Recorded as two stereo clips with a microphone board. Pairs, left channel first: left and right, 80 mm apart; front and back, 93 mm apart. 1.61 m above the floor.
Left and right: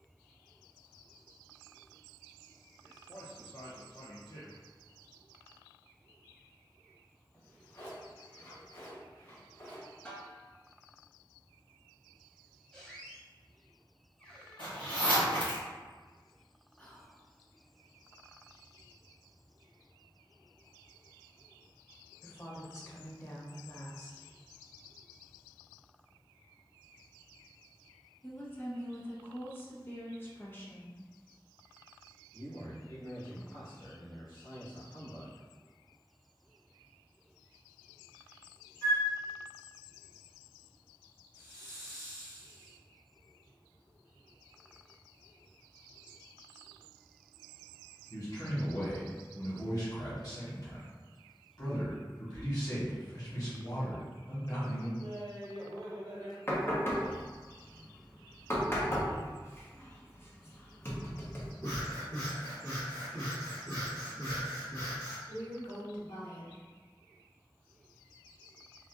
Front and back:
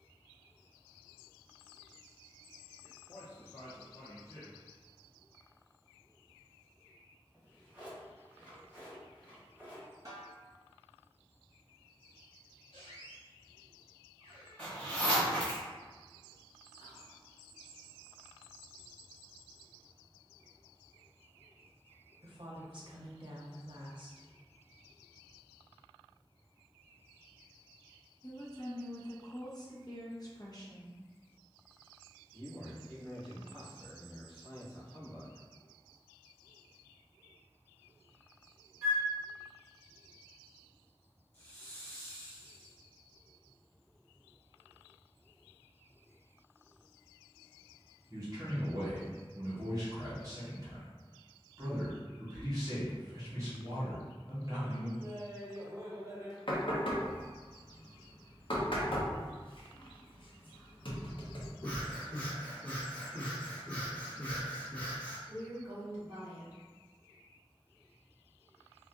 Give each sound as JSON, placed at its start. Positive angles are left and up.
{"t": 2.8, "sound": "a man speaking", "azimuth_deg": 60, "distance_m": 0.6}
{"t": 7.3, "sound": "a drawer", "azimuth_deg": 110, "distance_m": 1.4}
{"t": 10.1, "sound": "a snare drum", "azimuth_deg": 155, "distance_m": 1.2}
{"t": 12.7, "sound": "a squeak", "azimuth_deg": 10, "distance_m": 1.0}
{"t": 14.6, "sound": "a zipper", "azimuth_deg": 80, "distance_m": 1.5}
{"t": 16.8, "sound": "whispering", "azimuth_deg": 15, "distance_m": 0.6}
{"t": 22.2, "sound": "a woman speaking", "azimuth_deg": 145, "distance_m": 0.8}
{"t": 28.2, "sound": "a woman speaking", "azimuth_deg": 35, "distance_m": 0.7}
{"t": 32.3, "sound": "a man speaking", "azimuth_deg": 90, "distance_m": 1.9}
{"t": 38.8, "sound": "a flute", "azimuth_deg": 115, "distance_m": 1.7}
{"t": 41.3, "sound": "a hiss", "azimuth_deg": -50, "distance_m": 1.4}
{"t": 48.1, "sound": "a man speaking", "azimuth_deg": 130, "distance_m": 1.4}
{"t": 55.0, "sound": "laughter", "azimuth_deg": -125, "distance_m": 0.9}
{"t": 56.5, "sound": "knocking", "azimuth_deg": 30, "distance_m": 0.7}
{"t": 61.6, "sound": "breathing", "azimuth_deg": 70, "distance_m": 1.1}
{"t": 65.3, "sound": "a woman speaking", "azimuth_deg": 120, "distance_m": 1.9}